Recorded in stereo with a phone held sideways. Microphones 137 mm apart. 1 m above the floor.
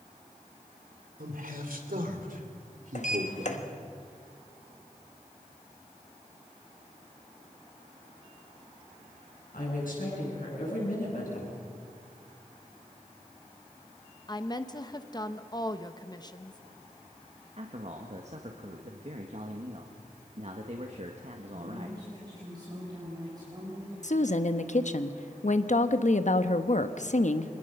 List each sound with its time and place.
1.2 s a man speaking: 85° right, 3.5 m; by 3.6 s 50° right (ahead or behind), 2.5 m
3.0 s a sliding door: 55° left (ahead or behind), 1.7 m
9.5 s a woman speaking: 70° left (ahead or behind), 9 m
14.3 s a woman speaking: 30° left (ahead or behind), 1.0 m
17.6 s a man speaking: 50° right (ahead or behind), 1.5 m
21.5 s a woman speaking: 30° right (ahead or behind), 4.5 m
24.0 s a woman speaking: 55° left (ahead or behind), 1.1 m